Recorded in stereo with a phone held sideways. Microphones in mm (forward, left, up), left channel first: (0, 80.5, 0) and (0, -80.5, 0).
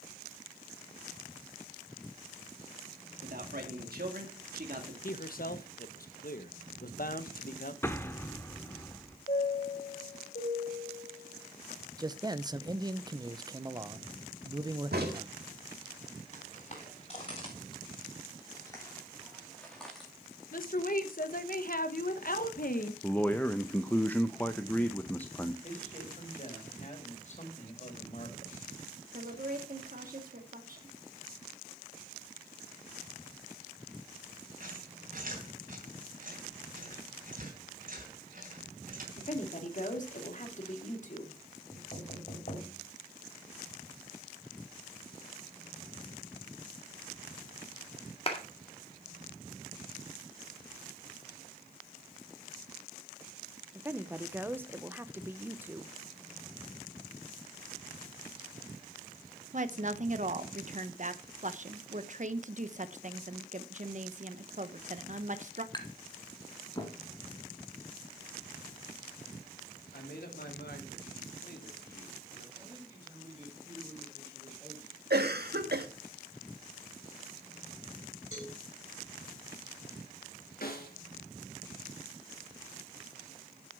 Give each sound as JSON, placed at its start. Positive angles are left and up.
{"t": 3.2, "sound": "a man speaking", "side_deg": -70, "distance_m": 2.0}
{"t": 5.0, "sound": "a man speaking", "side_deg": 65, "distance_m": 0.8}
{"t": 7.8, "sound": "an explosion", "side_deg": 15, "distance_m": 0.7}
{"t": 9.3, "sound": "a chime", "side_deg": 55, "distance_m": 1.9}
{"t": 12.0, "sound": "a man speaking", "side_deg": -25, "distance_m": 0.6}
{"t": 14.9, "sound": "a crack", "side_deg": -80, "distance_m": 2.0}
{"t": 16.3, "sound": "footsteps", "side_deg": 45, "distance_m": 6.0}
{"t": 20.5, "sound": "a woman speaking", "side_deg": 60, "distance_m": 1.0}
{"t": 23.0, "sound": "a man speaking", "side_deg": 10, "distance_m": 0.6}
{"t": 25.6, "sound": "a man speaking", "side_deg": 45, "distance_m": 3.5}
{"t": 29.1, "sound": "a woman speaking", "side_deg": -60, "distance_m": 2.0}
{"t": 34.6, "sound": "a squeak", "side_deg": -55, "distance_m": 3.0}
{"t": 39.2, "sound": "a woman speaking", "side_deg": 50, "distance_m": 2.0}
{"t": 41.7, "sound": "knocking", "side_deg": 50, "distance_m": 5.5}
{"t": 48.3, "sound": "a clap", "side_deg": 35, "distance_m": 1.9}
{"t": 53.8, "sound": "a woman speaking", "side_deg": -15, "distance_m": 0.7}
{"t": 59.5, "sound": "a woman speaking", "side_deg": -50, "distance_m": 0.9}
{"t": 65.7, "sound": "tapping", "side_deg": 25, "distance_m": 1.6}
{"t": 69.9, "sound": "a man speaking", "side_deg": 75, "distance_m": 2.5}
{"t": 72.6, "sound": "a man speaking", "side_deg": -25, "distance_m": 4.5}
{"t": 75.1, "sound": "a cough", "side_deg": -85, "distance_m": 1.3}
{"t": 78.3, "sound": "a cowbell", "side_deg": 50, "distance_m": 5.0}
{"t": 80.6, "sound": "a snare drum", "side_deg": 70, "distance_m": 2.5}